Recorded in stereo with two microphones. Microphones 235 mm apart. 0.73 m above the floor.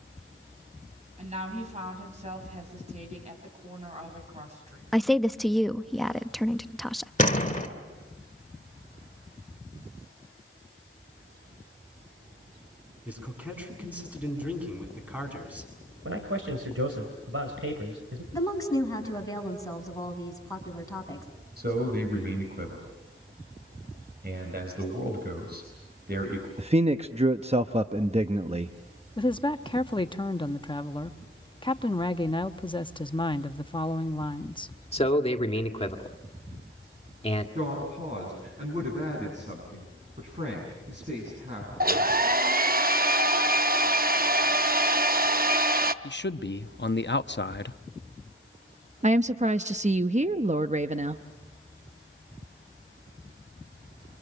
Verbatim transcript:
And now he found himself hesitating at the corner of a cross street. I say this to you, he added, turning to Natasha. His coquetry consisted in drinking with the Carters. When I questioned Sir Joseph about his papers... His... The monks knew how to avail themselves of all these popular topics. So they remain equivalent. And as the world goes, they're equal. The Phoenix drew itself up indignantly. With his back carefully turned on the traveler, Captain Wragge now possessed his mind of the following lines. So they remain equivalent. And... John paused and would have added something, but Frank, his face half... He should be on the outside. I am surprised to see you here, Lord Ravenel.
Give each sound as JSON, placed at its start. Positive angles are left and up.
{"t": 1.2, "sound": "a woman speaking", "side_deg": -30, "distance_m": 6.0}
{"t": 4.9, "sound": "a woman speaking", "side_deg": 0, "distance_m": 0.5}
{"t": 7.2, "sound": "a door slam", "side_deg": 30, "distance_m": 1.9}
{"t": 13.1, "sound": "a man speaking", "side_deg": -5, "distance_m": 7.5}
{"t": 16.1, "sound": "a man speaking", "side_deg": -70, "distance_m": 3.0}
{"t": 18.3, "sound": "a woman speaking", "side_deg": 15, "distance_m": 5.5}
{"t": 21.6, "sound": "a man speaking", "side_deg": -45, "distance_m": 4.5}
{"t": 26.6, "sound": "a man speaking", "side_deg": -25, "distance_m": 0.7}
{"t": 29.2, "sound": "a woman speaking", "side_deg": 20, "distance_m": 0.9}
{"t": 34.9, "sound": "a man speaking", "side_deg": 25, "distance_m": 1.7}
{"t": 37.5, "sound": "a woman speaking", "side_deg": -30, "distance_m": 7.0}
{"t": 41.8, "sound": "a hair dryer", "side_deg": -40, "distance_m": 0.7}
{"t": 46.0, "sound": "a man speaking", "side_deg": 50, "distance_m": 0.7}
{"t": 49.0, "sound": "a woman speaking", "side_deg": -30, "distance_m": 0.6}